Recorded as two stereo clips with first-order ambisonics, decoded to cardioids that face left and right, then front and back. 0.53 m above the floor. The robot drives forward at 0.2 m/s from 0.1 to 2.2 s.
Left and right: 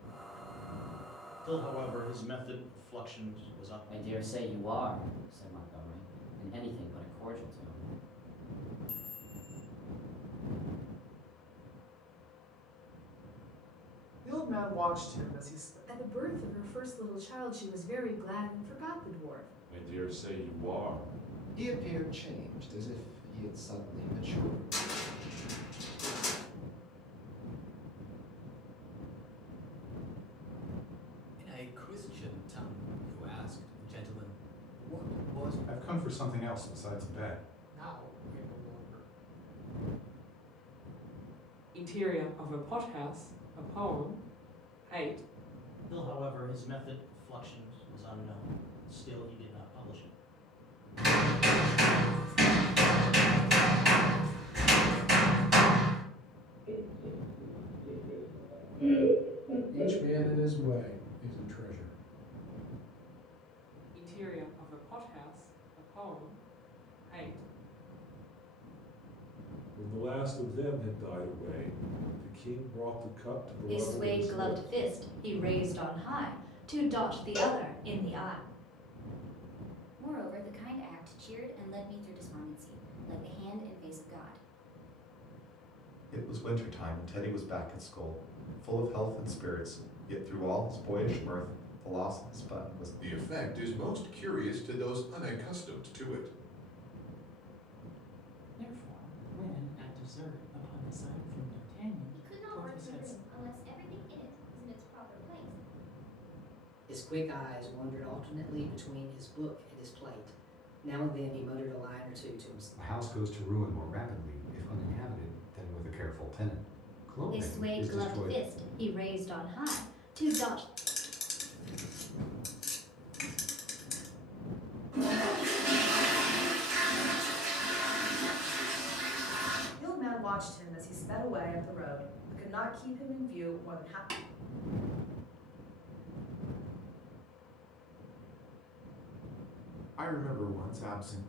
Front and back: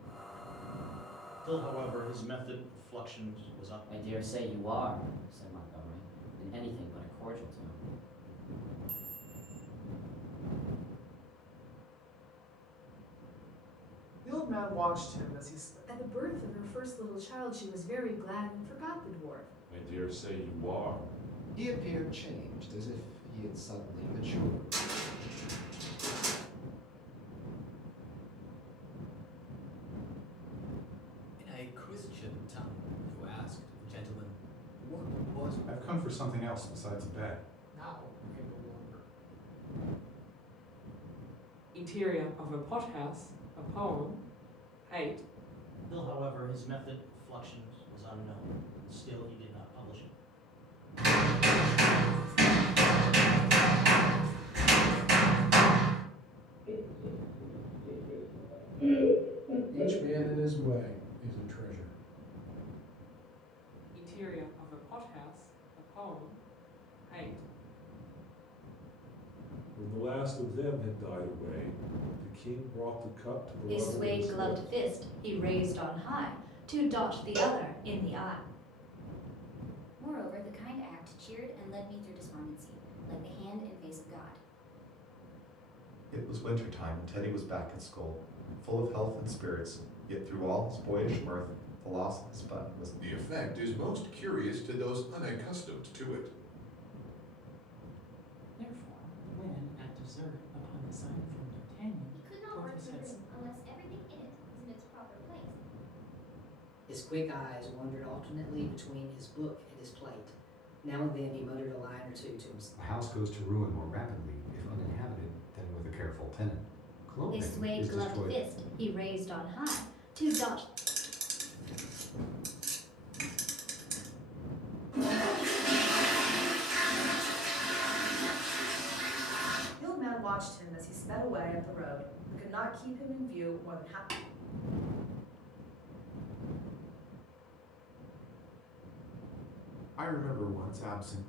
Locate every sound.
1.4 s a man speaking: 95° left, 0.7 m; by 3.8 s 130° left, 0.7 m
3.9 s a man speaking: 165° left, 0.9 m
8.9 s a chime: 150° left, 0.5 m
14.2 s a woman speaking: 105° right, 1.7 m
15.9 s a woman speaking: 100° right, 1.7 m
19.7 s a man speaking: 105° right, 1.7 m
21.6 s a man speaking: 80° right, 1.1 m
24.7 s a cupboard door: 140° left, 1.1 m
31.4 s a man speaking: 20° right, 0.7 m
35.7 s a man speaking: 140° left, 1.5 m
37.7 s a man speaking: 110° right, 1.3 m
41.7 s a woman speaking: 115° right, 0.8 m
45.9 s a man speaking: 125° left, 0.9 m
51.0 s hammering: 155° right, 1.6 m
56.7 s laughter: 175° left, 1.3 m
59.7 s a man speaking: 140° left, 1.6 m
63.9 s a woman speaking: 10° right, 0.8 m
69.8 s a man speaking: 90° right, 0.9 m
73.7 s a woman speaking: 155° right, 1.2 m
77.3 s a cowbell: 160° left, 1.5 m
80.0 s a woman speaking: 95° right, 1.0 m
86.1 s a man speaking: 155° left, 0.8 m
93.0 s a man speaking: 145° right, 1.2 m
98.6 s a woman speaking: 115° left, 1.2 m
102.1 s a woman speaking: 95° right, 1.4 m
106.9 s a man speaking: 80° right, 0.7 m
112.8 s a man speaking: 5° right, 0.8 m
117.3 s a woman speaking: 140° right, 0.7 m
119.7 s tapping: 155° left, 0.7 m
124.9 s a toilet flushing: 120° right, 1.7 m
129.8 s a woman speaking: 160° left, 1.6 m
134.1 s tapping: 130° right, 0.9 m
140.0 s a man speaking: 20° left, 0.7 m